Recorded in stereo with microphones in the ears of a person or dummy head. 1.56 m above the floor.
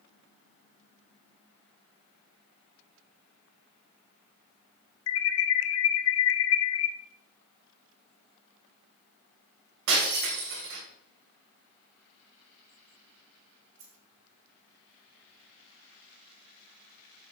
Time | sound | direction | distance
5.1 | an alarm | 65° left (ahead or behind) | 0.7 m
9.9 | breaking glass | 60° right (ahead or behind) | 3 m
13.8 | a dropped coin | 30° right (ahead or behind) | 2.5 m